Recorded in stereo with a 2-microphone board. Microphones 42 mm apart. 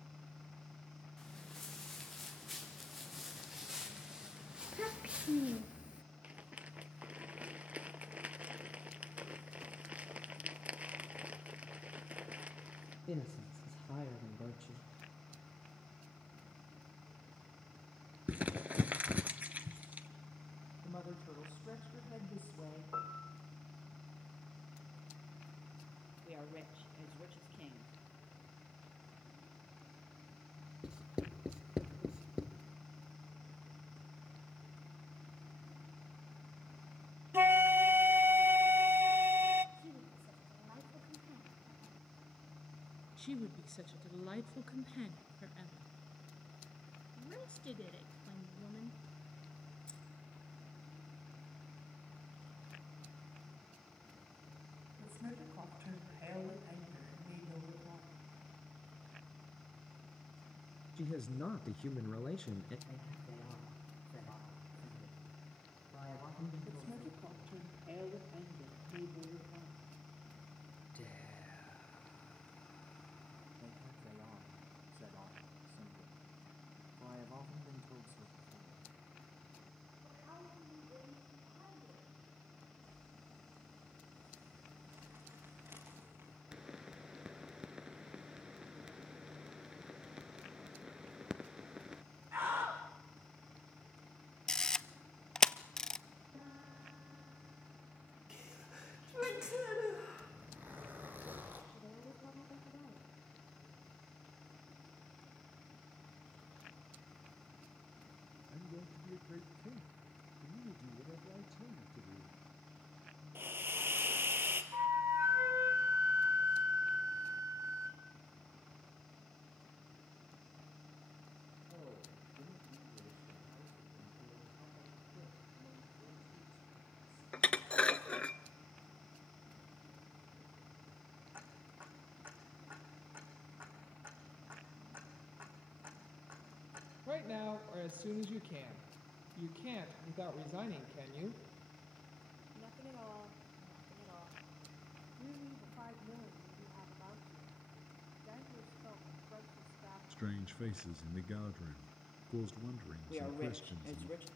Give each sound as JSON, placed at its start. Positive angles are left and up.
{"t": 1.2, "sound": "footsteps", "side_deg": 10, "distance_m": 8.0}
{"t": 4.6, "sound": "a child speaking", "side_deg": -25, "distance_m": 1.5}
{"t": 6.2, "sound": "a rattle", "side_deg": -35, "distance_m": 0.5}
{"t": 13.1, "sound": "a man speaking", "side_deg": 15, "distance_m": 2.5}
{"t": 18.3, "sound": "crumpling", "side_deg": -35, "distance_m": 1.3}
{"t": 20.8, "sound": "a woman speaking", "side_deg": 45, "distance_m": 4.5}
{"t": 22.9, "sound": "a piano", "side_deg": -55, "distance_m": 2.5}
{"t": 26.2, "sound": "a woman speaking", "side_deg": -25, "distance_m": 2.5}
{"t": 30.8, "sound": "writing", "side_deg": -20, "distance_m": 0.9}
{"t": 37.3, "sound": "a flute", "side_deg": -55, "distance_m": 0.6}
{"t": 39.8, "sound": "a woman speaking", "side_deg": -70, "distance_m": 7.5}
{"t": 43.2, "sound": "a woman speaking", "side_deg": 10, "distance_m": 1.4}
{"t": 47.2, "sound": "a woman speaking", "side_deg": 30, "distance_m": 1.2}
{"t": 49.9, "sound": "keys jangling", "side_deg": 25, "distance_m": 0.9}
{"t": 55.0, "sound": "a woman speaking", "side_deg": -65, "distance_m": 10.0}
{"t": 61.0, "sound": "a man speaking", "side_deg": 15, "distance_m": 1.1}
{"t": 62.9, "sound": "a man speaking", "side_deg": 30, "distance_m": 8.5}
{"t": 66.7, "sound": "a woman speaking", "side_deg": -30, "distance_m": 3.0}
{"t": 71.0, "sound": "whispering", "side_deg": 35, "distance_m": 1.5}
{"t": 73.6, "sound": "a man speaking", "side_deg": -60, "distance_m": 4.0}
{"t": 80.0, "sound": "a woman speaking", "side_deg": -80, "distance_m": 8.5}
{"t": 82.8, "sound": "crumpling", "side_deg": -80, "distance_m": 8.5}
{"t": 86.5, "sound": "a pop", "side_deg": -20, "distance_m": 1.0}
{"t": 92.3, "sound": "a scream", "side_deg": -65, "distance_m": 7.5}
{"t": 94.5, "sound": "a camera shutter", "side_deg": 15, "distance_m": 0.6}
{"t": 96.3, "sound": "a piano", "side_deg": -70, "distance_m": 7.0}
{"t": 98.3, "sound": "a sneeze", "side_deg": -15, "distance_m": 8.0}
{"t": 100.2, "sound": "a zipper", "side_deg": -50, "distance_m": 5.5}
{"t": 101.7, "sound": "a woman speaking", "side_deg": 35, "distance_m": 8.5}
{"t": 108.5, "sound": "a man speaking", "side_deg": -5, "distance_m": 1.5}
{"t": 113.3, "sound": "a hiss", "side_deg": -60, "distance_m": 2.5}
{"t": 114.7, "sound": "a flute", "side_deg": -90, "distance_m": 3.0}
{"t": 121.7, "sound": "a man speaking", "side_deg": -60, "distance_m": 5.0}
{"t": 127.3, "sound": "dishes clattering", "side_deg": 25, "distance_m": 0.8}
{"t": 131.3, "sound": "ticking", "side_deg": -50, "distance_m": 3.5}
{"t": 137.1, "sound": "a woman speaking", "side_deg": -40, "distance_m": 3.0}
{"t": 142.6, "sound": "a woman speaking", "side_deg": -50, "distance_m": 2.0}
{"t": 145.2, "sound": "a woman speaking", "side_deg": -45, "distance_m": 3.5}
{"t": 150.1, "sound": "a man speaking", "side_deg": -20, "distance_m": 1.2}
{"t": 153.1, "sound": "a woman speaking", "side_deg": 50, "distance_m": 3.0}